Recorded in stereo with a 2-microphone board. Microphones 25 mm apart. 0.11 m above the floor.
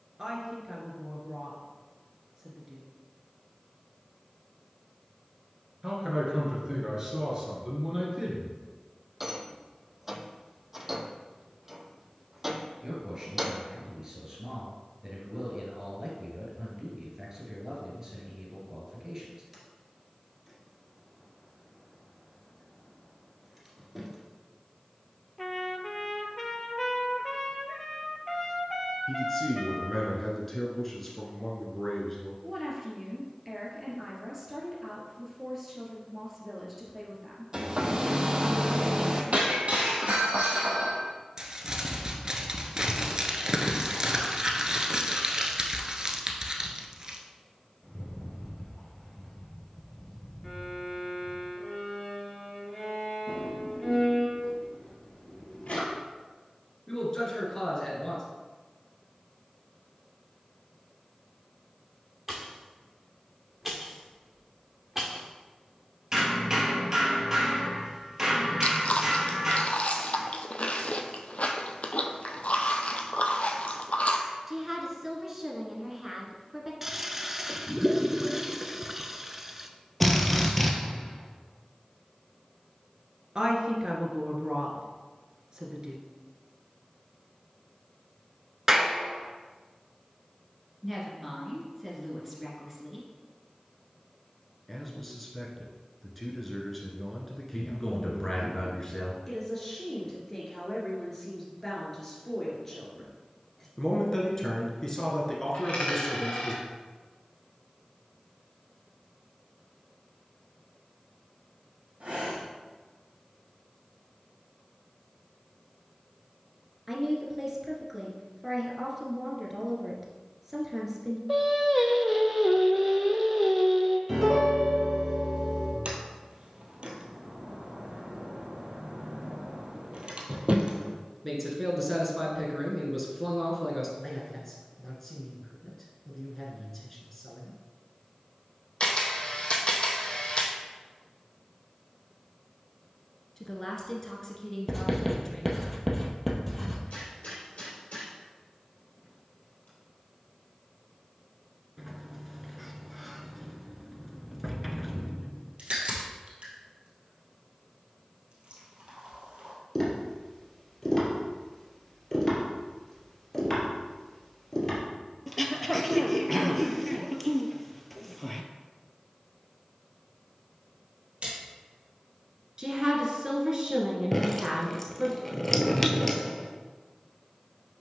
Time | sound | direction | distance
0.2 | a woman speaking | 20° right (ahead or behind) | 1.6 m
5.8 | a man speaking | 25° right (ahead or behind) | 2 m
9.2 | a rattle | 15° right (ahead or behind) | 0.6 m
12.8 | a man speaking | 25° right (ahead or behind) | 2 m
19.5 | a sliding door | 5° right (ahead or behind) | 1.8 m
25.4 | a trumpet | 10° left (ahead or behind) | 0.7 m
29.1 | a man speaking | 10° left (ahead or behind) | 1.1 m
32.4 | a woman speaking | 5° right (ahead or behind) | 1.9 m
37.5 | a hair dryer | 35° right (ahead or behind) | 0.7 m
39.3 | breaking glass | 70° right (ahead or behind) | 1.7 m
41.4 | crumpling | 30° right (ahead or behind) | 0.8 m
47.8 | a rattle | 40° left (ahead or behind) | 1.7 m
50.4 | a violin | 10° left (ahead or behind) | 2 m
53.3 | a drawer | 65° left (ahead or behind) | 1.9 m
56.9 | a man speaking | 25° left (ahead or behind) | 1.8 m
62.3 | a pop | 10° right (ahead or behind) | 1.4 m
66.1 | hammering | 25° right (ahead or behind) | 2 m
68.6 | chewing | 70° left (ahead or behind) | 0.6 m
74.5 | a woman speaking | 15° right (ahead or behind) | 1.1 m
76.8 | a toilet flushing | 15° right (ahead or behind) | 0.5 m
80.0 | a drill | 5° left (ahead or behind) | 0.9 m
83.3 | a woman speaking | 35° right (ahead or behind) | 1.3 m
88.7 | a clap | 20° right (ahead or behind) | 0.9 m
90.8 | a woman speaking | centre (ahead or behind) | 1.8 m
94.7 | a man speaking | centre (ahead or behind) | 1.1 m
97.5 | a man speaking | 20° left (ahead or behind) | 1.6 m
99.3 | a woman speaking | 15° left (ahead or behind) | 2 m
103.8 | a man speaking | 20° left (ahead or behind) | 1.4 m
105.5 | a dropped coin | 75° left (ahead or behind) | 1.7 m
112.0 | breathing | 75° right (ahead or behind) | 2.5 m
116.9 | a woman speaking | 10° right (ahead or behind) | 1.3 m
121.3 | singing | 5° right (ahead or behind) | 0.7 m
124.1 | a piano | 15° right (ahead or behind) | 2.5 m
125.8 | a sliding door | 50° right (ahead or behind) | 1.0 m
131.2 | a man speaking | 5° right (ahead or behind) | 1.3 m
134.0 | a man speaking | 10° left (ahead or behind) | 1.8 m
138.8 | a camera shutter | 45° left (ahead or behind) | 1.2 m
143.4 | a woman speaking | 20° left (ahead or behind) | 1.2 m
144.7 | writing | 5° left (ahead or behind) | 1.2 m
146.9 | a gunshot | 60° left (ahead or behind) | 3 m
151.8 | a sliding door | 5° right (ahead or behind) | 0.6 m
155.6 | a crack | 60° right (ahead or behind) | 2 m
159.8 | tapping | 20° left (ahead or behind) | 2.5 m
165.3 | throat clearing | 5° left (ahead or behind) | 0.7 m
171.2 | a splash | 50° right (ahead or behind) | 3 m
172.6 | a woman speaking | 30° right (ahead or behind) | 1.4 m
174.1 | dripping | 10° left (ahead or behind) | 0.8 m